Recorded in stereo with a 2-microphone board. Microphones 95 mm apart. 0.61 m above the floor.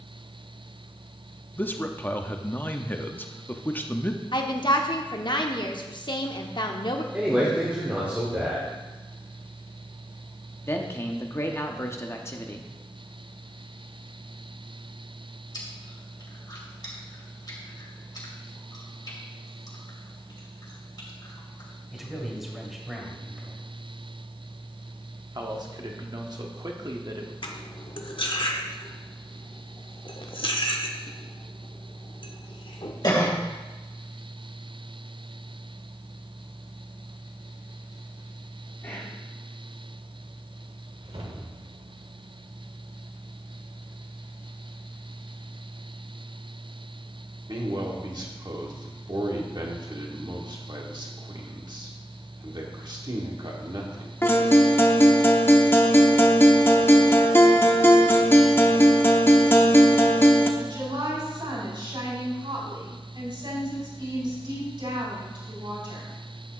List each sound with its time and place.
1.6 s a man speaking: 20° left (ahead or behind), 0.6 m
4.3 s a woman speaking: 55° left (ahead or behind), 1.0 m
7.1 s a man speaking: 20° right (ahead or behind), 1.6 m
10.6 s a man speaking: 30° left (ahead or behind), 0.8 m
15.5 s chewing: 45° left (ahead or behind), 2.5 m
21.9 s a man speaking: 5° right (ahead or behind), 2.5 m
25.4 s a man speaking: 45° right (ahead or behind), 1.2 m
27.4 s cutlery clinking: 60° left (ahead or behind), 1.0 m
33.0 s a cough: 45° left (ahead or behind), 2.5 m
38.8 s whispering: 25° left (ahead or behind), 1.5 m
41.0 s a whoosh: 75° right (ahead or behind), 1.2 m
47.5 s a man speaking: 50° right (ahead or behind), 1.7 m
54.2 s a guitar: 25° left (ahead or behind), 0.8 m
60.6 s a woman speaking: 65° right (ahead or behind), 4 m